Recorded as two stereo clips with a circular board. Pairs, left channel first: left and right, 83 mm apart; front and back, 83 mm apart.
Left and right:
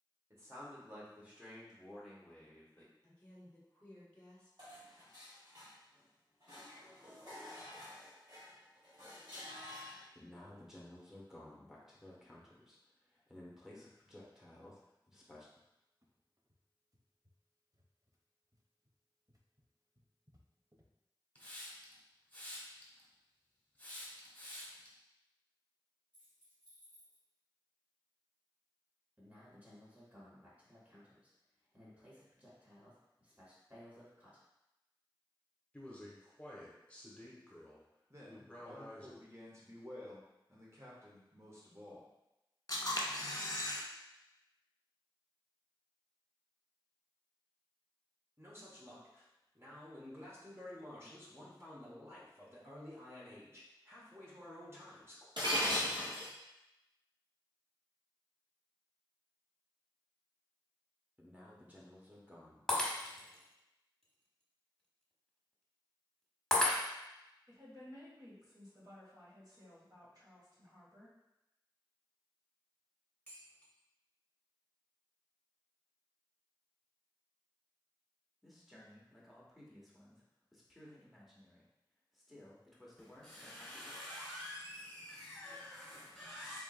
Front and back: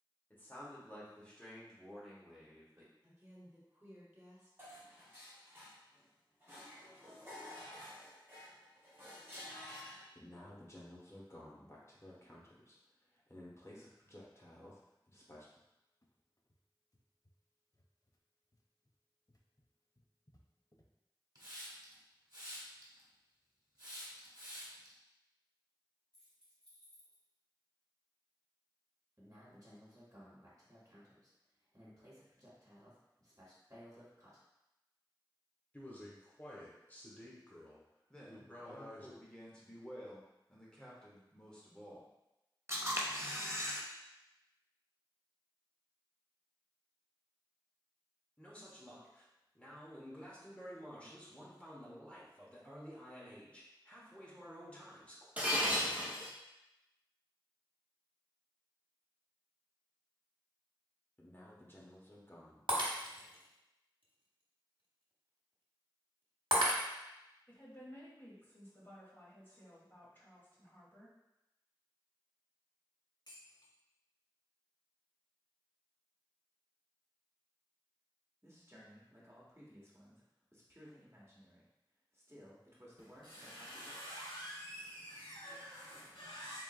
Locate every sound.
0.3 s a man speaking: 55° right, 1.3 m; by 2.9 s 125° left, 1.0 m
3.0 s a woman speaking: 155° left, 1.6 m
4.6 s dishes clattering: 120° right, 1.8 m
10.2 s a man speaking: 10° right, 0.9 m
15.6 s a cupboard door: 45° right, 0.5 m
21.4 s a hiss: 155° left, 1.2 m
26.1 s keys jangling: 85° right, 1.6 m
29.2 s a man speaking: 155° right, 1.6 m
35.7 s a man speaking: 35° left, 1.0 m
38.1 s a man speaking: 75° right, 0.8 m
42.7 s a camera shutter: 125° left, 0.6 m
48.4 s a man speaking: 65° right, 1.0 m
55.4 s breaking glass: 110° right, 1.3 m
61.2 s a man speaking: 35° right, 0.8 m
62.7 s breaking glass: 175° left, 0.8 m
67.5 s a woman speaking: 65° right, 1.7 m
73.3 s dishes clattering: 15° left, 1.2 m
78.4 s a man speaking: straight behind, 1.0 m
83.0 s a squeak: 5° left, 1.6 m